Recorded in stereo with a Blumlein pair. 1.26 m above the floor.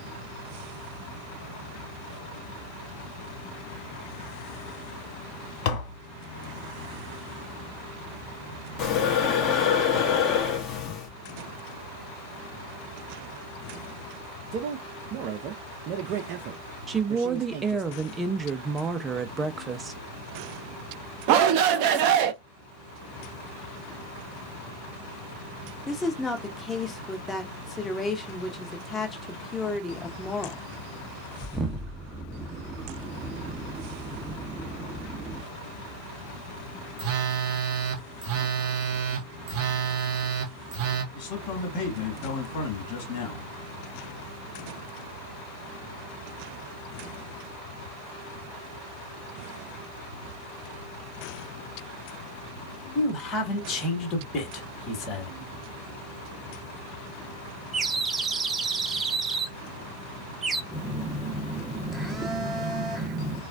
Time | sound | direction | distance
5.7 | tapping | 40° left | 1.5 m
8.8 | breathing | 30° left | 1.0 m
14.5 | a man speaking | 40° right | 0.6 m
16.9 | a woman speaking | 15° right | 0.6 m
21.3 | a shout | 45° right | 0.8 m
25.9 | a woman speaking | 10° left | 1.0 m
31.4 | an explosion | 5° right | 0.8 m
37.0 | a phone buzzing | 45° right | 0.7 m
41.1 | a man speaking | 40° left | 1.6 m
53.0 | a man speaking | 30° left | 1.4 m
57.7 | a bird | 15° right | 0.5 m
60.7 | a phone buzzing | 10° right | 0.9 m